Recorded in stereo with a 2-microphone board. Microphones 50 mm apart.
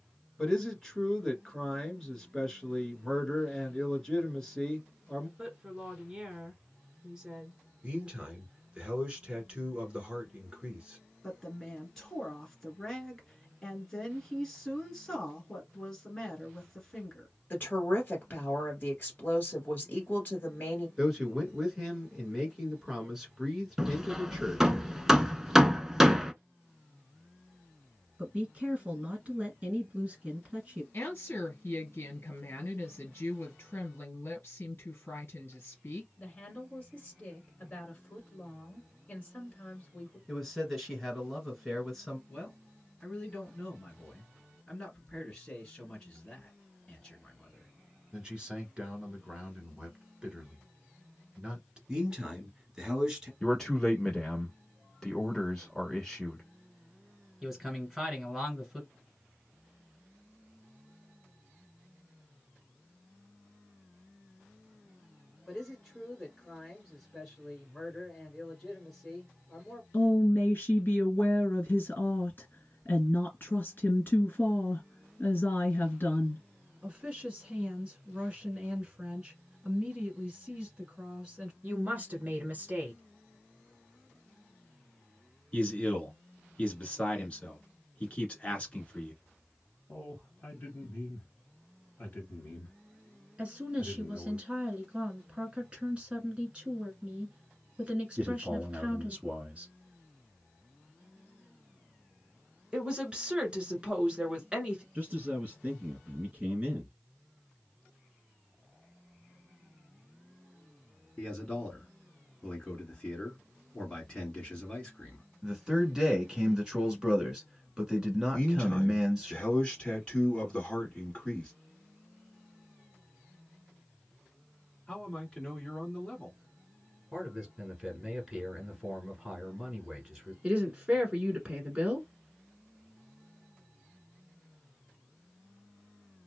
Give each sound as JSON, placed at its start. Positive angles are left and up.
{"t": 0.4, "sound": "a man speaking", "side_deg": 10, "distance_m": 1.3}
{"t": 5.4, "sound": "a woman speaking", "side_deg": -20, "distance_m": 1.3}
{"t": 7.8, "sound": "a man speaking", "side_deg": -20, "distance_m": 1.3}
{"t": 11.2, "sound": "a woman speaking", "side_deg": 5, "distance_m": 1.6}
{"t": 17.5, "sound": "a woman speaking", "side_deg": 30, "distance_m": 1.3}
{"t": 21.0, "sound": "a man speaking", "side_deg": -5, "distance_m": 1.3}
{"t": 23.8, "sound": "hammering", "side_deg": -10, "distance_m": 0.5}
{"t": 28.2, "sound": "a woman speaking", "side_deg": -30, "distance_m": 1.8}
{"t": 30.9, "sound": "a woman speaking", "side_deg": 45, "distance_m": 1.7}
{"t": 36.2, "sound": "a woman speaking", "side_deg": 25, "distance_m": 1.8}
{"t": 40.3, "sound": "a man speaking", "side_deg": 5, "distance_m": 1.6}
{"t": 42.3, "sound": "a man speaking", "side_deg": 5, "distance_m": 2.0}
{"t": 48.1, "sound": "a man speaking", "side_deg": -20, "distance_m": 1.2}
{"t": 51.9, "sound": "a man speaking", "side_deg": -15, "distance_m": 1.3}
{"t": 53.4, "sound": "a man speaking", "side_deg": 5, "distance_m": 1.1}
{"t": 57.4, "sound": "a man speaking", "side_deg": -5, "distance_m": 1.6}
{"t": 65.5, "sound": "a man speaking", "side_deg": 10, "distance_m": 1.6}
{"t": 69.9, "sound": "a woman speaking", "side_deg": 40, "distance_m": 2.0}
{"t": 76.8, "sound": "a woman speaking", "side_deg": -20, "distance_m": 1.1}
{"t": 81.6, "sound": "a woman speaking", "side_deg": -30, "distance_m": 1.3}
{"t": 85.5, "sound": "a man speaking", "side_deg": 25, "distance_m": 1.3}
{"t": 89.9, "sound": "a man speaking", "side_deg": 35, "distance_m": 1.9}
{"t": 93.4, "sound": "a woman speaking", "side_deg": -25, "distance_m": 1.3}
{"t": 98.2, "sound": "a man speaking", "side_deg": -30, "distance_m": 1.3}
{"t": 102.7, "sound": "a woman speaking", "side_deg": -20, "distance_m": 1.3}
{"t": 104.9, "sound": "a man speaking", "side_deg": -30, "distance_m": 1.9}
{"t": 111.2, "sound": "a man speaking", "side_deg": 15, "distance_m": 1.8}
{"t": 115.4, "sound": "a man speaking", "side_deg": -15, "distance_m": 1.1}
{"t": 118.3, "sound": "a man speaking", "side_deg": 25, "distance_m": 1.7}
{"t": 124.9, "sound": "a man speaking", "side_deg": 20, "distance_m": 1.6}
{"t": 127.1, "sound": "a man speaking", "side_deg": -15, "distance_m": 1.2}
{"t": 130.4, "sound": "a woman speaking", "side_deg": -20, "distance_m": 1.1}